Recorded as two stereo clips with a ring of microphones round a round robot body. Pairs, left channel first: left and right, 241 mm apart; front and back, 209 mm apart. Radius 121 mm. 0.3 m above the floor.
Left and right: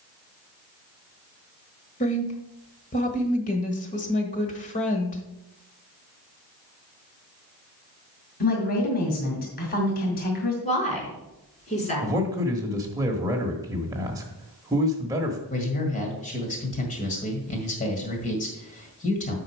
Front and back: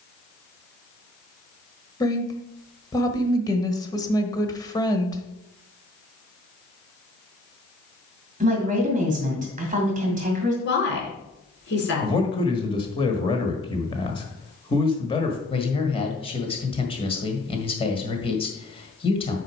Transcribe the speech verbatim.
Frank, Bobby McGinnis was my good friend. My great amazement, I found the cantankerous why, he said. What good is a display of rhetoric, you would ask? Who is the better? Raising her head, she looks contemptuously in his face and repeats, "You tell me."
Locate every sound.
2.0 s a woman speaking: 60° left, 1.2 m
8.4 s a woman speaking: 135° left, 2 m
10.6 s a woman speaking: 30° left, 4 m
12.0 s a man speaking: 30° right, 1.2 m
15.5 s a man speaking: 50° left, 1.9 m